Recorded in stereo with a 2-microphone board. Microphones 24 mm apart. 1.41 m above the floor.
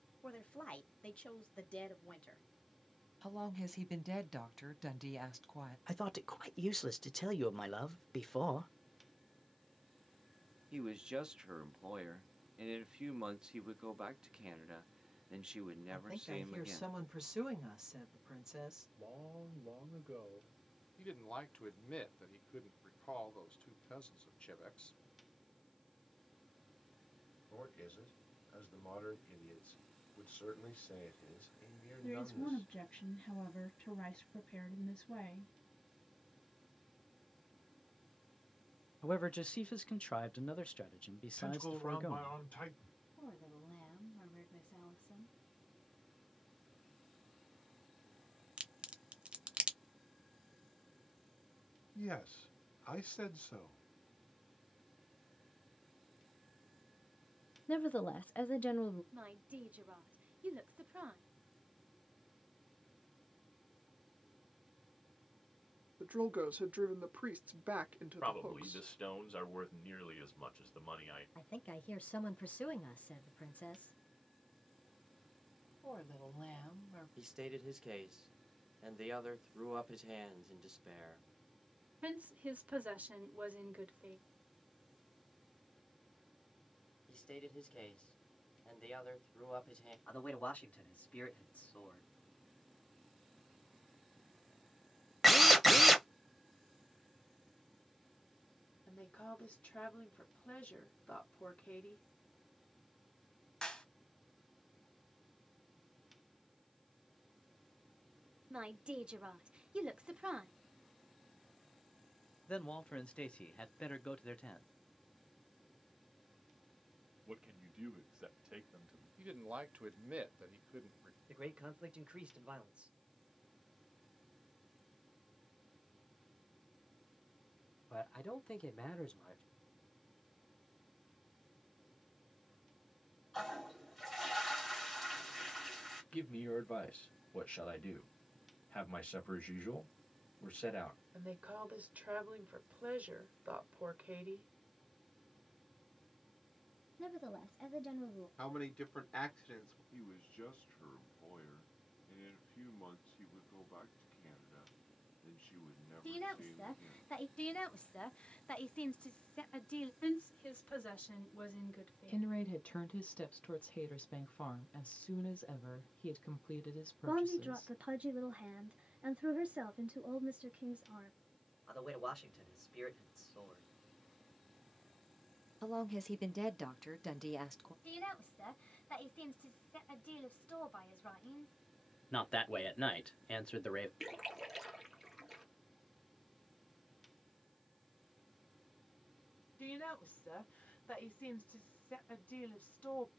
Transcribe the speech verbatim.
For their flight, they chose the dead of winter. How long has he been dead, Doctor? Dundee asked quietly. I thought it quite useless to tell you of my love before. He was just her employer, and in a few months he would go back to Canada, and she would never see him again. I think I hear someone pursuing us, said the princess. Long, long ago. He didn't like to admit that he couldn't recall those two cousins of Chebec's. Or is it, as the modern idiots would certainly say it is, a mere numbness? There is one objection, however, to rice prepared in this way. However, Josephus contrived another stratagem besides Tentacle the foregoing. My arm tight. Poor little lamb, murmured Miss Allison. Yes, I said so. Nevertheless, as a general rule... My dear Gerard, you look surprised. The Drollgos had driven the priests back into Probably the Probably the stones are worth nearly as much as the money I... I think I hear someone pursuing us, said the princess. Poor little lamb. He stated his case, and the other threw up his hands in despair. Hence his possession was in good faith. He stated his case, and the other threw up his hands. On the way to Washington, his spirit had soared. And they call this traveling for pleasure, thought poor Katie. My dear Gerard, you look surprised. Then Walter and Stacy had better go to their tent. What can you do except take them to... He didn't like to admit that he couldn't... Re the great conflict increased in violence. But I don't think it matters much. Give me your advice. What shall I do? Have my supper as usual? Or set out? And they call this traveling for pleasure, thought poor Katie. Nevertheless, as a general rule... How many different accidents? He was just her employer, and in a few months he would go back to Canada. Then she would never do you know, see him sir, again. That he, do you know, sir, that he seems to set a deal since his possession was in good faith. Kinraid had turned his steps towards Haytersbank Farm as soon as ever he had completed his purchases. Blondie dropped the pudgy little hand and threw herself into old Mister King's arms. On the way to Washington, his spirit had soared. How long has he been dead, Doctor? Dundee asked. Do you know, sir, that he seems to set a deal of store by his writings? Not that way at night, answered the raven. Do you know, sir, that he seems to set a deal of store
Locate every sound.
0.2 s a woman speaking: 50° left (ahead or behind), 0.9 m
3.2 s a woman speaking: centre (ahead or behind), 0.7 m
5.9 s a man speaking: 15° left (ahead or behind), 0.5 m
10.7 s a man speaking: 30° right (ahead or behind), 0.6 m
15.9 s a woman speaking: 25° right (ahead or behind), 1.0 m
19.0 s a man speaking: 50° right (ahead or behind), 0.8 m
21.0 s a man speaking: 45° left (ahead or behind), 0.6 m
27.5 s a man speaking: 80° left, 1.7 m
32.0 s a woman speaking: 40° left (ahead or behind), 1.6 m
39.0 s a man speaking: 45° left (ahead or behind), 0.5 m
41.4 s a man speaking: 80° left, 1.8 m
43.2 s a woman speaking: 75° left (ahead or behind), 1.0 m
48.6 s a crack: 45° right (ahead or behind), 0.6 m
52.0 s a man speaking: 60° left (ahead or behind), 0.7 m
57.7 s a woman speaking: 80° left, 0.5 m
59.1 s a woman speaking: 75° right (ahead or behind), 0.6 m
66.0 s a woman speaking: 75° right (ahead or behind), 0.6 m
68.2 s a man speaking: 45° left (ahead or behind), 0.9 m
71.3 s a woman speaking: 70° left (ahead or behind), 0.7 m
75.8 s a woman speaking: 70° left (ahead or behind), 1.5 m
77.2 s a man speaking: 20° right (ahead or behind), 0.8 m
82.0 s a woman speaking: 75° right (ahead or behind), 0.8 m
87.1 s a man speaking: 45° left (ahead or behind), 1.3 m
90.1 s a man speaking: 80° left, 1.7 m
95.2 s a drill: centre (ahead or behind), 0.6 m
98.9 s a woman speaking: 75° left (ahead or behind), 1.4 m
103.6 s a clap: 35° left (ahead or behind), 1.0 m
108.5 s a woman speaking: 40° right (ahead or behind), 0.7 m
112.5 s a man speaking: 45° left (ahead or behind), 0.6 m
117.3 s a man speaking: 30° right (ahead or behind), 1.0 m
119.2 s a man speaking: 55° right (ahead or behind), 0.6 m
121.3 s a man speaking: 50° right (ahead or behind), 0.8 m
127.9 s a man speaking: 45° left (ahead or behind), 0.7 m
133.3 s a toilet flushing: 10° left (ahead or behind), 1.2 m
136.1 s a man speaking: 55° left (ahead or behind), 1.4 m
141.1 s a woman speaking: 85° right, 0.8 m
147.0 s a woman speaking: 10° left (ahead or behind), 0.9 m
148.4 s a man speaking: 50° left (ahead or behind), 0.9 m
149.9 s a man speaking: 75° left (ahead or behind), 1.0 m
156.0 s a woman speaking: 55° left (ahead or behind), 0.6 m
157.4 s a woman speaking: 50° left (ahead or behind), 0.5 m
160.0 s a woman speaking: 70° left (ahead or behind), 1.7 m
162.1 s a woman speaking: 60° left (ahead or behind), 0.6 m
167.1 s a woman speaking: 60° right (ahead or behind), 0.5 m
171.7 s a man speaking: 5° left (ahead or behind), 1.3 m
175.6 s a woman speaking: 5° left (ahead or behind), 0.6 m
177.8 s a woman speaking: 75° left (ahead or behind), 1.8 m
182.1 s a man speaking: 40° left (ahead or behind), 0.6 m
184.0 s a splash: 5° right (ahead or behind), 0.8 m
189.6 s a woman speaking: 75° left (ahead or behind), 1.2 m